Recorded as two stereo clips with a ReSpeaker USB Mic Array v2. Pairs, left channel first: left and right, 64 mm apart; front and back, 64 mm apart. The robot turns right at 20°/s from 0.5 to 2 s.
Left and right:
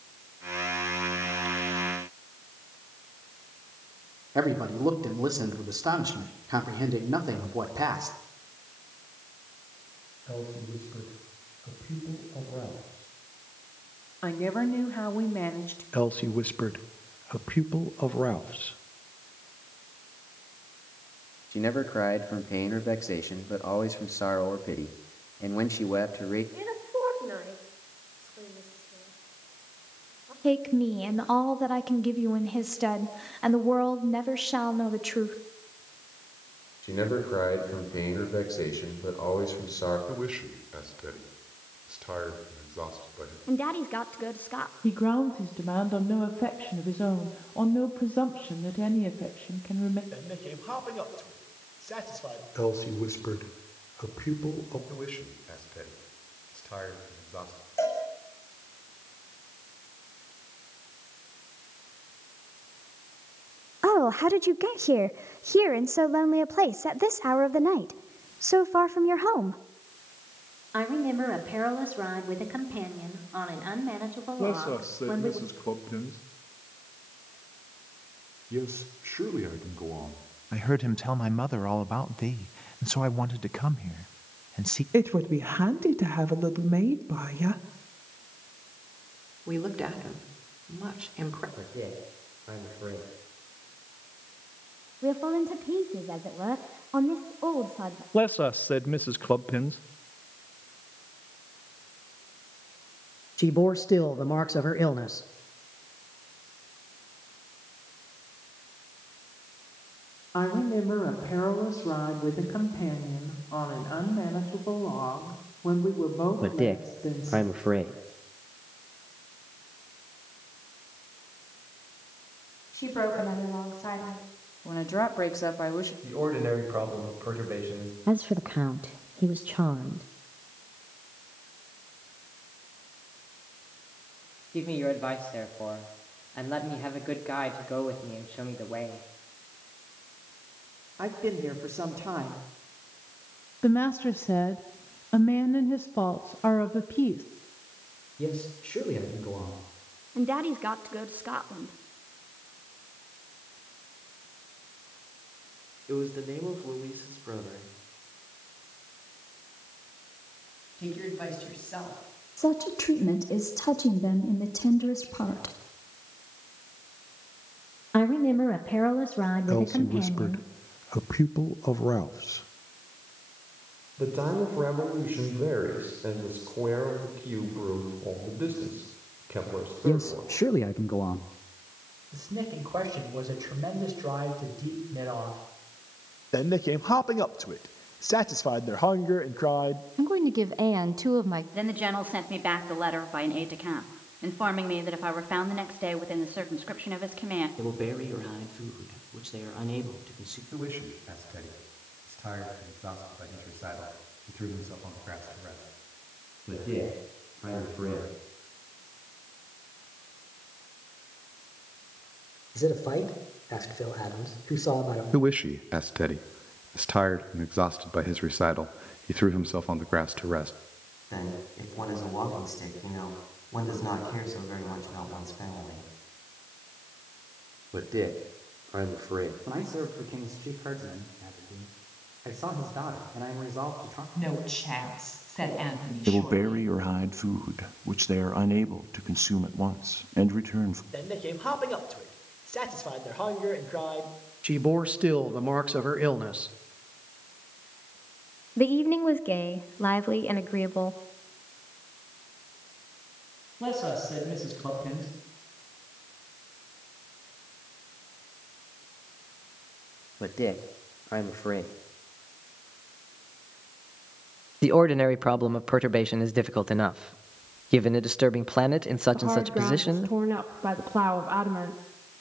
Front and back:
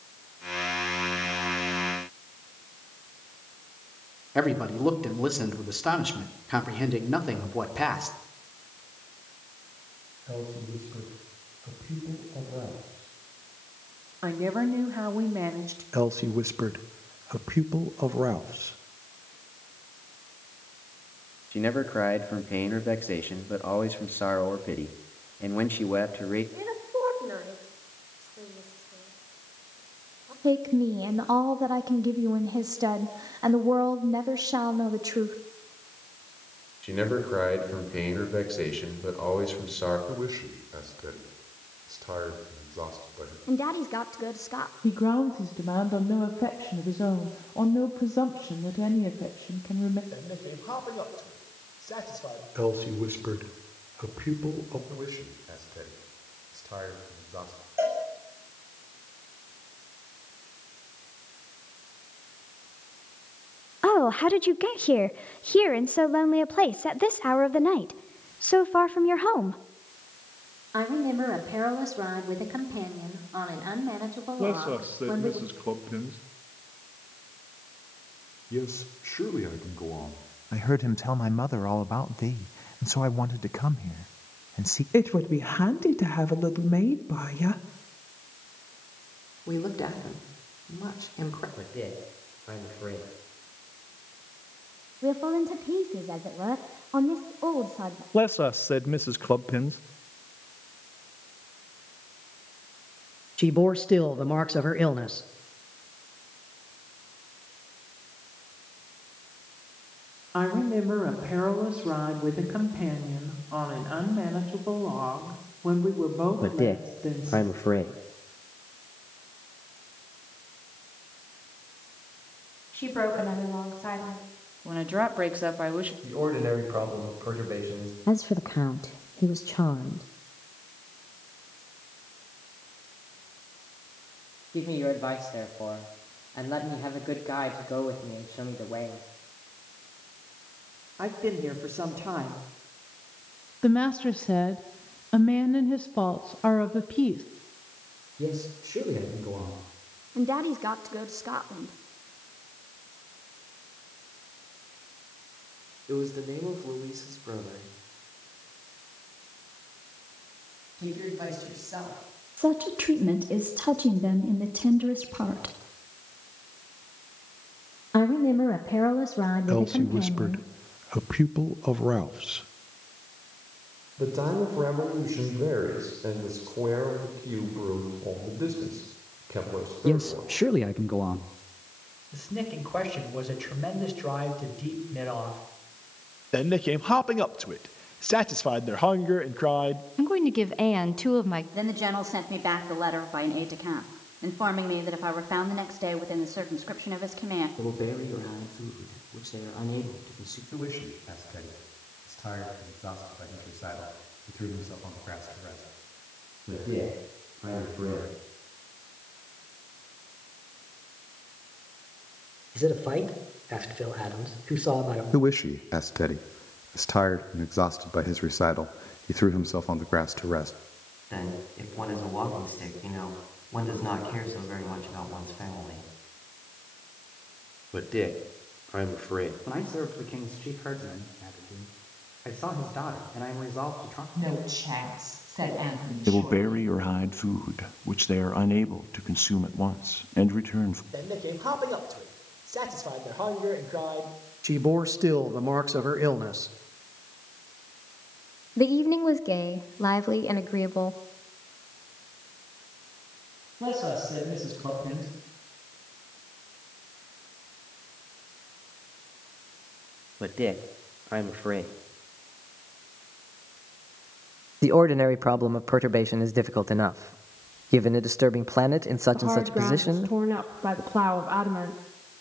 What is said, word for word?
Everybody looked and listened with astonishment, comprehending nothing of what passed. Elsie whispered, "A pupil of Ralph's." "I never knew how we managed," Elsie whispered, "a pupil of Ralph's." She never cried from pain or vexation, but always from sorrow or pity, and when she wept, her rate... "In a fortnight!" exclaimed Missus Hale. "Take me and all that I can give you in his stead, and the world never shall know the truth." She never cried from pain or vexation, but always from sorrow. "I wish me," asked Betty, was tired and exhausted by his... "And Daddy's got to go to Scotland." "He grounds his demand on no affection of his own, on no presumption that any affection can remain..." Then they came hopping up to me, satisfied. Elsie whispered, "A pupil of..." "I wish me," asked Betty, was tired and exhausted. "Oh, how did you get here? Here in so lonely a place, at this hour of the night, so far from your home?" "I remember a perilous ride with a companion on an unmanageable log." "Bless us," said Missus Clubkins. "Yes, surely I can go on." "I heard him tell my mother all about thee, and so I wanted to come here and see..." "It would be handy to have a little maid by ya." We looked at him, much impressed. "But Dick, I'm afraid..." "We'll fall into pieces, as it were, on this old side..." "Bless us," said Missus Clubkins. She bore still the marks of her illness. "I remember a perilous ride with a companion on an unmanageable log when we were both..." "But Dick, I'm afraid..." She broke another long silence. "When a drop breaks up, I wish..." "The ordinary problem of perturbations..." As for the Count, he was charmed. "Give me your advice, therefore, and let me have a good guide to go with me and show me the way." "I've been here for some time." The master said, "A man and his faults are of a piece." "Yes, surely I can go on." "And Daddy's got to go to Scotland." It was the name of Louise's brother. "Take your advice yourself." "Such a treatment is touching them in the tenderest part." "I remember a perilous ride with Elsie a companion..." whispered, "A pupil of Ralph's." "The time of revolution varies, and the square of the cube rule all the distance." Kepler's third "Yes, one. Surely I can go on." The snick in question was a tremendous drive to deep mid-off. Then they came hopping up to it, satisfied their hunger, and cried, "I'm going to give Anne two of my..." Then the general sent me back the letter by an aide-de-camp, informing me that if I were found the next day within the circumscription of his command... "They will bury or hide food, which they are unable to consume." "The wish me," asked Teddy. He was tired and exhausted by his recital. He threw himself on the grass to rest. "But Dick, I am afraid..." "Is it a fight?" asked Phil Adams, who saw about it. "Who is she?" asked Teddy. He was tired and exhausted by his recital. He threw himself on the grass to rest. "Then, if one is a walking stick, you know, one does not care so very much about one's family." "But Dick, I am afraid..." "When I served the king's chief herdsman," added he, "I saw his daughter, and I am resolved to try..." "No chance," said Anthony. "They will bury or hide food, which they are unable to consume at once, and return..." Then they came hopping up to it, satisfied their hunger, and cried... She bore still the marks of her illness. The evening was gay, lively, and agreeable. "Bless us," said Missus Clubkins. "But Dick, I am afraid..." The ordinary problem of perturbation is difficult enough. Given a disturbing planet in such and such a position... torn up by the plow of adamant.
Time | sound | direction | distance
4.3 | a man speaking | 90° right | 2.5 m
10.3 | a man speaking | 145° left | 5 m
14.2 | a woman speaking | 140° left | 2.5 m
15.9 | a man speaking | 150° left | 1.3 m
21.5 | a man speaking | 55° left | 1.8 m
26.5 | a woman speaking | 140° right | 4 m
30.4 | a woman speaking | straight behind | 2.0 m
36.8 | a man speaking | 85° left | 5 m
40.1 | a man speaking | 165° right | 4 m
43.5 | a woman speaking | 30° left | 1.7 m
44.8 | a woman speaking | 25° left | 1.7 m
50.1 | a man speaking | 5° left | 5.5 m
52.5 | a man speaking | 125° left | 3.5 m
54.9 | a man speaking | 165° left | 5 m
57.8 | a cowbell | 135° left | 7.5 m
63.8 | a woman speaking | 65° right | 0.6 m
70.7 | a woman speaking | 150° right | 3 m
74.4 | a man speaking | 120° left | 1.7 m
78.5 | a man speaking | 45° right | 2.5 m
80.5 | a man speaking | 15° left | 0.5 m
84.9 | a woman speaking | 45° right | 1.5 m
89.5 | a woman speaking | 15° right | 3.5 m
91.6 | a man speaking | 65° right | 4.5 m
95.0 | a woman speaking | 140° right | 1.3 m
98.1 | a man speaking | 40° left | 0.5 m
103.4 | a man speaking | 75° left | 0.8 m
110.3 | a woman speaking | 110° left | 3 m
116.4 | a man speaking | 20° right | 1.0 m
122.7 | a woman speaking | 65° left | 6.5 m
124.7 | a woman speaking | 115° left | 2.5 m
126.0 | a man speaking | 140° right | 6.5 m
128.1 | a woman speaking | 30° right | 0.8 m
134.5 | a man speaking | 20° left | 2.0 m
141.0 | a man speaking | 135° right | 2.5 m
143.6 | a woman speaking | 60° left | 0.9 m
148.2 | a man speaking | 160° left | 3 m
150.2 | a woman speaking | 155° right | 1.8 m
155.9 | a man speaking | 150° right | 3.5 m
160.8 | a woman speaking | 160° left | 9 m
162.4 | a woman speaking | 120° left | 1.9 m
167.9 | a woman speaking | 25° left | 1.5 m
169.5 | a man speaking | 100° left | 0.7 m
174.0 | a man speaking | 150° right | 4 m
179.8 | a man speaking | 90° left | 0.7 m
182.1 | a man speaking | 90° right | 5.5 m
186.3 | a man speaking | 80° left | 0.9 m
190.0 | a woman speaking | 80° right | 1.0 m
191.5 | a woman speaking | 155° right | 2.5 m
197.6 | a man speaking | 10° right | 2.5 m
200.5 | a man speaking | 35° right | 7.5 m
206.5 | a man speaking | 175° right | 8.5 m
212.6 | a man speaking | 110° left | 3.5 m
215.1 | a man speaking | 25° right | 0.7 m
221.1 | a man speaking | 65° left | 8 m
227.7 | a man speaking | 80° right | 3 m
229.5 | a man speaking | 70° right | 3 m
234.2 | a woman speaking | 170° left | 7.5 m
236.1 | a man speaking | 50° right | 1.0 m
240.9 | a man speaking | 165° left | 3.5 m
244.4 | a man speaking | 160° right | 1.3 m
248.6 | a woman speaking | 35° left | 1.3 m
253.6 | a man speaking | 175° left | 8 m
260.2 | a man speaking | 120° left | 1.6 m
264.6 | a man speaking | 165° right | 0.5 m
269.1 | a woman speaking | 135° right | 1.4 m